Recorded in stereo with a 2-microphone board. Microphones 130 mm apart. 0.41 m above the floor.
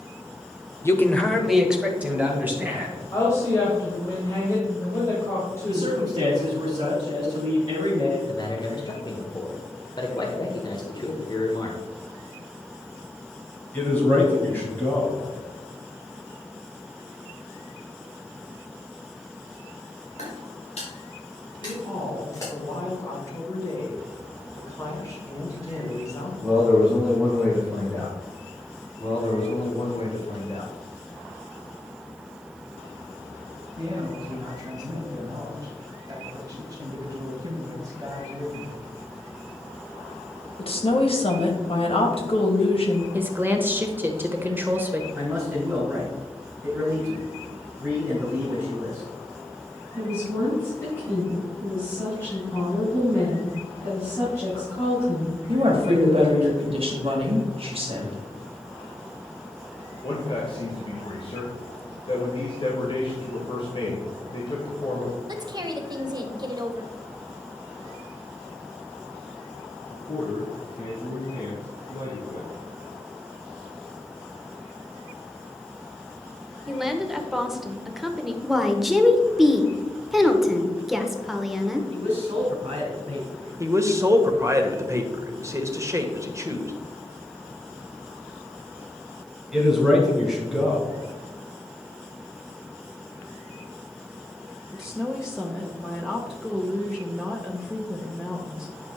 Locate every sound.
0.8 s a man speaking: 25° left (ahead or behind), 1.0 m; by 3.0 s 20° right (ahead or behind), 3 m
3.1 s a woman speaking: 25° left (ahead or behind), 2.5 m
5.7 s a man speaking: 35° right (ahead or behind), 3.5 m
8.3 s a man speaking: 35° left (ahead or behind), 1.3 m
13.7 s a man speaking: 15° left (ahead or behind), 4 m
20.2 s footsteps: 65° left (ahead or behind), 4 m; by 22.5 s 25° left (ahead or behind), 5 m
21.6 s a woman speaking: 30° left (ahead or behind), 4.5 m
26.4 s a man speaking: 5° left (ahead or behind), 4 m
29.0 s a man speaking: 60° left (ahead or behind), 3 m
33.8 s a man speaking: 30° right (ahead or behind), 2.5 m
40.6 s a woman speaking: 50° left (ahead or behind), 1.9 m
43.1 s a woman speaking: 15° right (ahead or behind), 1.1 m
45.1 s a man speaking: 10° right (ahead or behind), 3.5 m
50.0 s a woman speaking: 20° left (ahead or behind), 4 m
55.5 s a woman speaking: 50° right (ahead or behind), 1.8 m
60.0 s a man speaking: 45° left (ahead or behind), 1.7 m
65.3 s a woman speaking: 35° right (ahead or behind), 1.4 m
69.9 s a man speaking: 70° left (ahead or behind), 4 m
76.7 s a woman speaking: centre (ahead or behind), 1.1 m
78.4 s a woman speaking: centre (ahead or behind), 1.1 m
81.9 s a man speaking: 50° right (ahead or behind), 3.5 m
83.6 s a man speaking: 25° right (ahead or behind), 1.1 m
89.5 s a man speaking: centre (ahead or behind), 3.5 m
94.7 s a woman speaking: 5° right (ahead or behind), 1.1 m